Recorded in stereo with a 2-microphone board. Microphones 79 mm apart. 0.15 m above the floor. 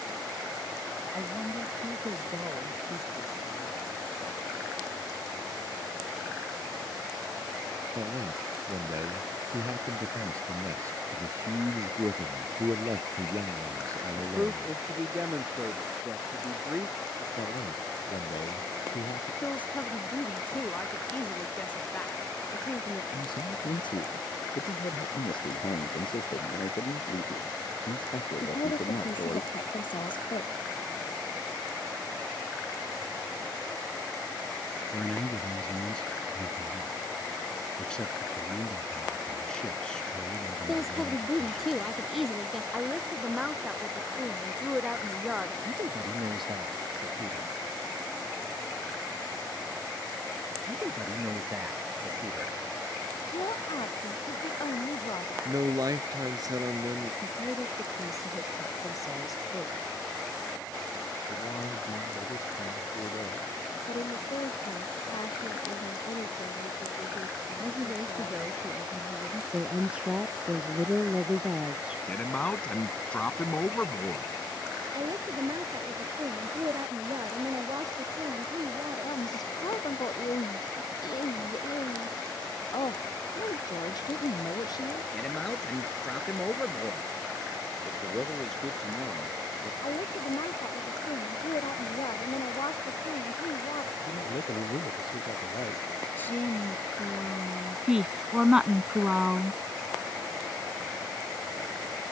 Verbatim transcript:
I wonder who will go and keep this one. At length, one day, he happened to pass the nest of a huge griffin who had left his young ones all alone. Proof is to be demonstrated, that to be brief. At length, one day, he happened... Those covered with beauty, too, I could easily guess at that. Occasionally... I'm sorry to intrude, but you heard how honestly Holmes insisted that I could not leave you. He expected that you could not avoid... Professor's book. For an Angevins monster, anything except the commanding pilot of the ship straight over... Those covered with booty, too, I could easily guess. I lifted the mouse out with the spoon and threw it out in the yard. Everybody knows that, said Peter. Everybody knows that, said Peter. Your absence is the only right. No lifetime settlement. He handed the keys to his professor's book. The wise men let his pen toward Earth. But in the third place, passion isn't anything we should reduce to... As he raised to go, she opened her wooden... They unstrapped those little leather bags. Get him out and drop him overboard. I lifted the mouse out with a spoon and threw it out in the yard, and then I washed the spoon in clean water. Oh, Missus Carbuncle, ew, ew, ew. Oh, no, George, don't you know what she is? Get him out and drop him overboard. If the weather is good tomorrow... I lifted the mouse out with a spoon and threw it out in the yard, and then I washed the spoon in clean water. You did not make any room with the switch at the right. Jimmy Crow. Beef or mutton, Puao?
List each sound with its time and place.
1.1 s a man speaking: 20° right (ahead or behind); by 3.8 s 50° right (ahead or behind)
8.0 s a man speaking: 45° right (ahead or behind)
14.2 s a man speaking: 15° right (ahead or behind)
17.4 s a man speaking: 70° left (ahead or behind)
19.4 s a woman speaking: 20° left (ahead or behind)
23.1 s a man speaking: 80° left
28.4 s a woman speaking: 85° left
34.9 s a man speaking: 10° left (ahead or behind)
40.7 s a woman speaking: 5° right (ahead or behind)
42.7 s a woman speaking: 5° right (ahead or behind)
45.6 s a man speaking: 75° right (ahead or behind)
50.7 s a man speaking: 20° right (ahead or behind)
53.3 s a woman speaking: 65° left (ahead or behind)
55.5 s a man speaking: 50° right (ahead or behind)
57.2 s a woman speaking: centre (ahead or behind)
61.3 s a man speaking: 45° left (ahead or behind)
63.9 s a woman speaking: 60° left (ahead or behind)
67.6 s a woman speaking: 20° right (ahead or behind)
69.5 s a woman speaking: 15° right (ahead or behind)
72.1 s a man speaking: 15° left (ahead or behind)
74.9 s a woman speaking: 50° right (ahead or behind)
79.0 s a woman speaking: 55° left (ahead or behind)
85.1 s a man speaking: 5° left (ahead or behind)
87.8 s a man speaking: 5° left (ahead or behind)
89.8 s a woman speaking: 75° left (ahead or behind)
94.0 s a man speaking: 60° left (ahead or behind)
96.2 s a woman speaking: 25° left (ahead or behind)
97.9 s a woman speaking: 10° right (ahead or behind)